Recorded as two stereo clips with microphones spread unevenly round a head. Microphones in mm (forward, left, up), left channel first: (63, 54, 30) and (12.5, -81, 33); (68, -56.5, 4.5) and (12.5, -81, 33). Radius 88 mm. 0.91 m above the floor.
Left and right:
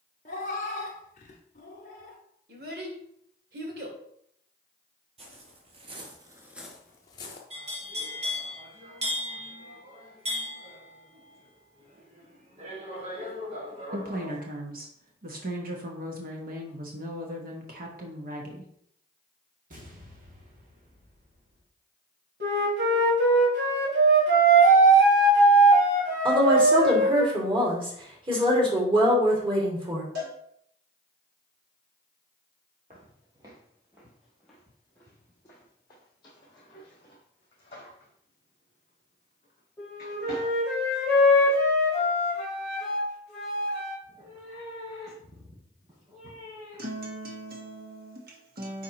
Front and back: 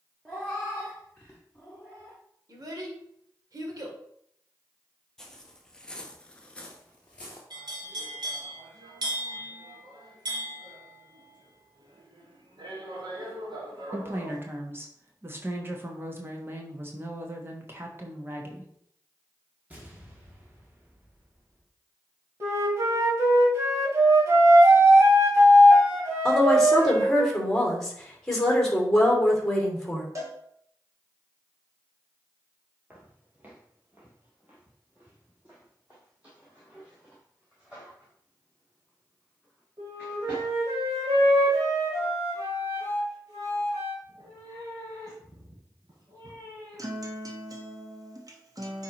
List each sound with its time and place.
0.2 s a cat meowing: 120° left, 1.0 m
2.5 s a child speaking: 140° right, 1.9 m
5.2 s footsteps: 70° right, 1.8 m; by 7.4 s 125° left, 1.2 m
7.5 s a bell: 155° right, 1.5 m
13.9 s a woman speaking: 95° right, 1.2 m
19.7 s an explosion: 85° right, 2.5 m
22.4 s a flute: 125° right, 2 m
26.2 s a woman speaking: 55° right, 2.5 m
30.1 s a cowbell: 120° right, 2.5 m
32.9 s footsteps: 160° right, 1.2 m; by 40.5 s 120° left, 4 m
39.8 s a flute: 150° left, 3.5 m
44.0 s a cat meowing: straight behind, 3 m
46.8 s a guitar: 125° right, 1.2 m